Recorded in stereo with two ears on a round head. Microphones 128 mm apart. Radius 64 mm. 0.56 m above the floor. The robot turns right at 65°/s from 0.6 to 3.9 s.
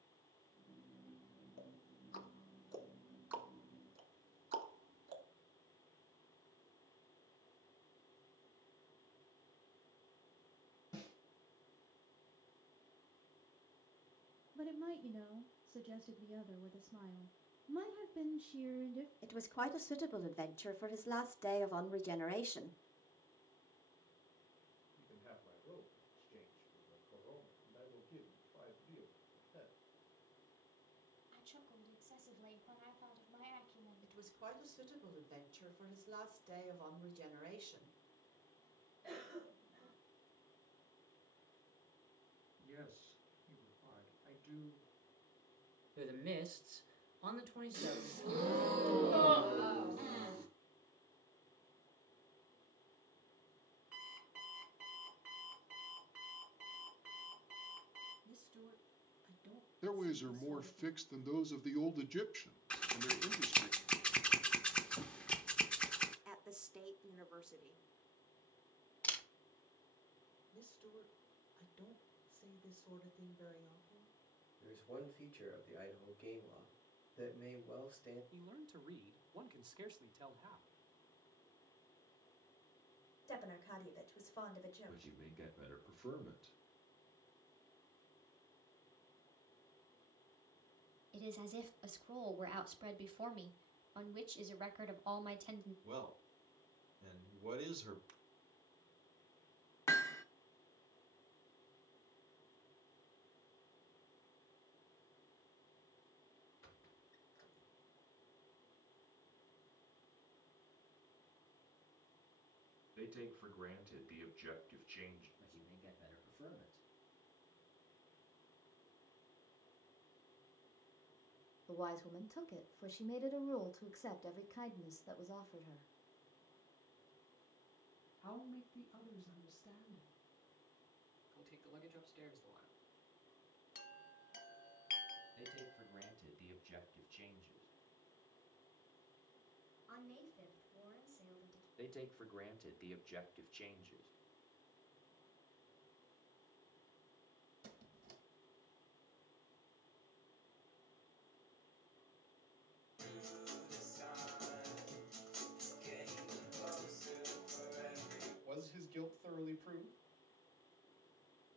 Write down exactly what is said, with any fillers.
But it might, you know, suggested the other with a smile. Might have been sheer indifference. It was quite a suitable adventure for his last day of unregeneration. You can have my robe in exchange for the corona, and I will give you five lire per head. I chuckled excessively when I thought of my acumen. It was quite a suitable adventure for his last day of unregeneration. Yes, he replied, I do. Through the mists, on the twenty-seventh. Miss Stewart, I don't... Their ways are more fixed than those of the old Egyptians and their industry. At the State University. Miss Stewart, I don't say this sort of thing very often. There's one feature of the Idaho game law that may well stand... He learned to read, one can scarcely tell how. Stepan Arkadyevitch was fond of a joke. But you may get better preferment. It is as if a scroll were outspread before me, on which is a record of all my tendencies. Well, and what is her... They take for granted the objective change. But you may get better preferment. The wise woman took it, for she made it a rule to accept every kindness that was offered her. How make the others understand? Go take the luggage upstairs, Luana. They take for granted the objective changes. On May fifth, Warren sailed into... They take for granted the objective changes. Was his guilt thoroughly proved?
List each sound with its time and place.
1.6 s ticking: 75° left (ahead or behind), 1.4 m; by 5.2 s 50° right (ahead or behind), 1.4 m
10.9 s a snare drum: 25° left (ahead or behind), 2.5 m
14.6 s a woman speaking: 10° right (ahead or behind), 0.7 m
19.2 s a woman speaking: 20° left (ahead or behind), 0.8 m
25.0 s a man speaking: 20° left (ahead or behind), 1.8 m
31.3 s a woman speaking: 40° right (ahead or behind), 2.5 m
34.0 s a woman speaking: 35° right (ahead or behind), 2.5 m
39.0 s a cough: centre (ahead or behind), 2 m
42.6 s a woman speaking: 15° right (ahead or behind), 4 m
46.0 s a man speaking: 65° right (ahead or behind), 1.3 m
47.7 s a gasp: 50° right (ahead or behind), 2.5 m
53.9 s an alarm clock: 5° right (ahead or behind), 3 m
58.2 s a woman speaking: 10° right (ahead or behind), 2.5 m
59.8 s a man speaking: centre (ahead or behind), 0.8 m
62.7 s scissors: 10° left (ahead or behind), 0.6 m
66.2 s a woman speaking: 5° right (ahead or behind), 0.7 m
69.0 s a camera shutter: 10° left (ahead or behind), 0.7 m
70.5 s a woman speaking: 10° left (ahead or behind), 2 m
74.6 s a man speaking: 15° left (ahead or behind), 3 m
78.3 s a man speaking: 30° right (ahead or behind), 0.8 m
83.3 s a woman speaking: 25° left (ahead or behind), 2 m
84.9 s a man speaking: centre (ahead or behind), 1.3 m
91.1 s a woman speaking: 35° right (ahead or behind), 1.2 m
95.8 s a man speaking: 35° right (ahead or behind), 1.7 m
98.1 s crushing: 60° right (ahead or behind), 1.3 m
99.9 s hammering: 20° left (ahead or behind), 0.5 m
106.6 s a squeak: 20° left (ahead or behind), 3 m
113.0 s a man speaking: 10° right (ahead or behind), 4.5 m
115.4 s a man speaking: 15° right (ahead or behind), 3.5 m
121.7 s a woman speaking: 25° left (ahead or behind), 0.8 m
128.2 s a woman speaking: 30° left (ahead or behind), 1.5 m
131.3 s a man speaking: centre (ahead or behind), 5 m
133.8 s a chime: 65° left (ahead or behind), 1.0 m
135.4 s a man speaking: 55° right (ahead or behind), 3 m
139.9 s a woman speaking: centre (ahead or behind), 5.5 m
141.8 s a man speaking: 5° left (ahead or behind), 1.2 m
147.6 s a squeak: 70° right (ahead or behind), 1.7 m
153.0 s a guitar: 5° left (ahead or behind), 3 m
158.4 s a man speaking: 50° right (ahead or behind), 3 m